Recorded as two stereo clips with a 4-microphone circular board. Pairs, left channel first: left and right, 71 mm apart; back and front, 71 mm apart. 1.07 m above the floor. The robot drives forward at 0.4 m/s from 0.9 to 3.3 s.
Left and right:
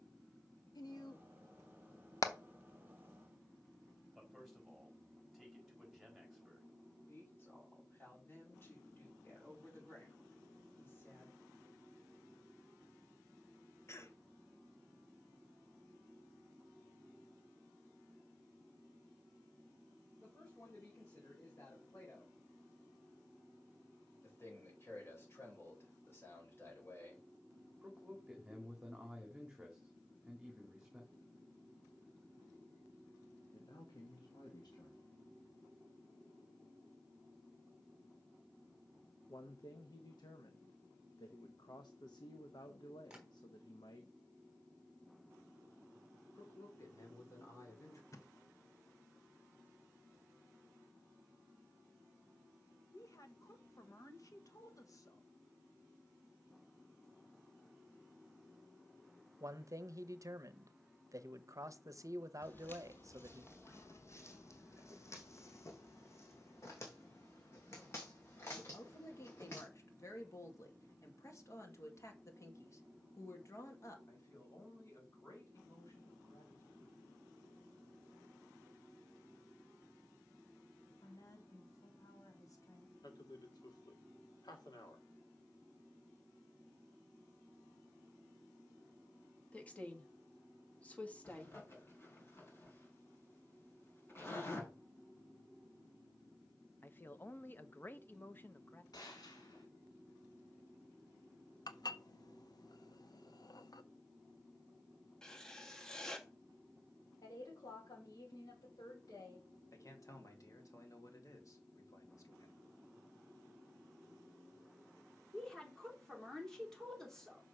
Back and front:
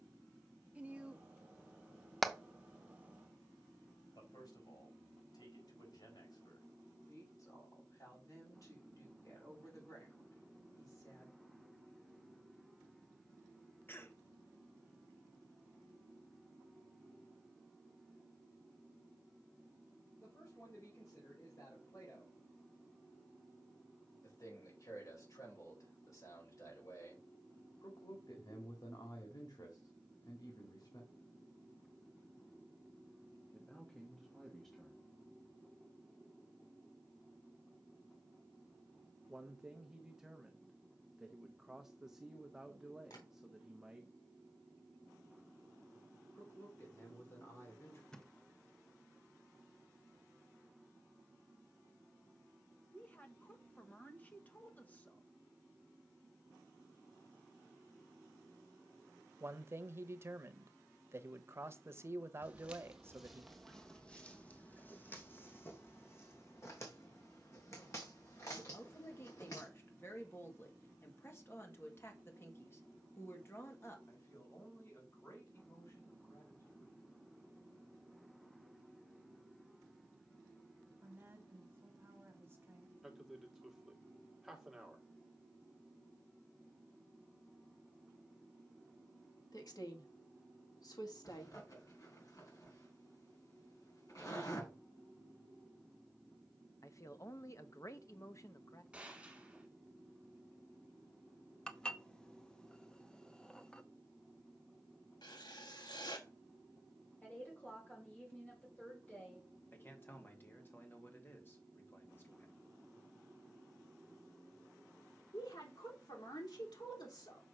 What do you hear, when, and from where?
0.8 s a woman speaking: 70° left, 1.3 m; by 2.1 s 95° left, 1.2 m
2.2 s hammering: 90° left, 0.8 m; by 2.3 s 95° left, 0.8 m
4.2 s a man speaking: straight behind, 4.5 m
7.0 s a woman speaking: 145° left, 6 m
13.9 s a cough: 130° left, 1.1 m
20.2 s a man speaking: 140° left, 4 m
24.2 s a man speaking: 145° left, 5 m
27.8 s a man speaking: 170° right, 2 m
33.5 s a man speaking: 100° left, 1.6 m
39.3 s a man speaking: 80° left, 0.8 m
43.1 s tapping: 170° right, 3.5 m
46.4 s a man speaking: 135° left, 4 m
48.1 s a thud: 105° left, 1.0 m
52.9 s a woman speaking: 115° left, 1.3 m
59.4 s a man speaking: 50° right, 0.7 m
62.4 s footsteps: 50° left, 1.3 m; by 69.7 s 140° left, 4 m
68.7 s a woman speaking: 130° left, 1.9 m
74.1 s a man speaking: 135° left, 5 m
81.0 s a woman speaking: 65° left, 1.8 m
83.0 s a man speaking: 85° left, 2 m
89.5 s a woman speaking: 160° left, 1.8 m
91.2 s a zipper: 145° left, 5.5 m
96.8 s a man speaking: 145° left, 0.8 m
98.9 s a gunshot: 75° left, 2.5 m
101.7 s dishes clattering: 105° left, 0.6 m
105.2 s writing: 170° left, 1.3 m
107.2 s a woman speaking: 115° left, 3.5 m
109.7 s a man speaking: 125° left, 2 m
115.3 s a woman speaking: 175° left, 3 m